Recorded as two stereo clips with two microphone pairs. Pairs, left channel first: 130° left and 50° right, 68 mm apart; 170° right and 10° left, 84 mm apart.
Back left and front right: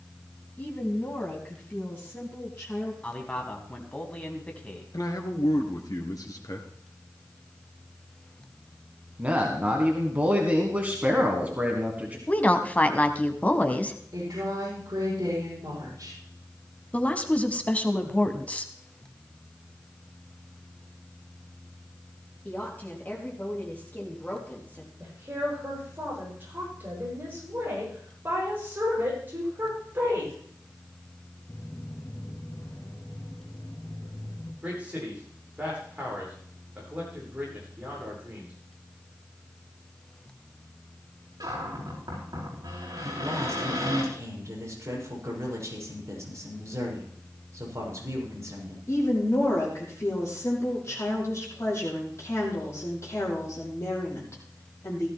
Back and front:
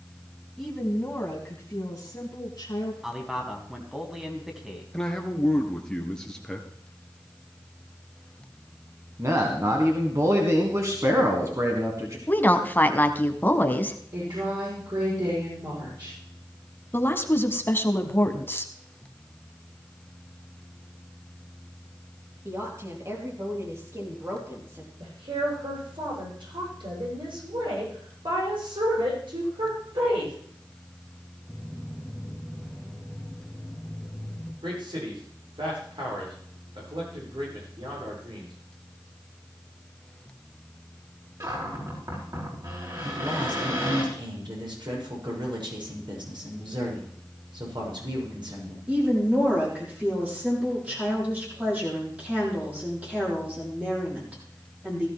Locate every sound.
0.6 s a woman speaking: 105° left, 1.7 m; by 2.9 s 170° right, 2.5 m
3.0 s a man speaking: 85° left, 1.6 m
4.9 s a man speaking: 110° left, 2.5 m
9.2 s a man speaking: straight ahead, 1.7 m
12.3 s a woman speaking: 165° left, 1.0 m
14.1 s a woman speaking: 15° right, 7 m
16.9 s a woman speaking: 175° left, 1.2 m
22.4 s a woman speaking: 65° left, 4 m
25.0 s a woman speaking: 5° left, 8.5 m
31.5 s footsteps: 80° left, 4.5 m; by 34.5 s 105° left, 5 m
34.6 s a man speaking: 15° left, 8.5 m
41.4 s a cupboard door: 30° right, 5.5 m
43.0 s a man speaking: 10° right, 6 m
48.9 s a woman speaking: 80° left, 6.5 m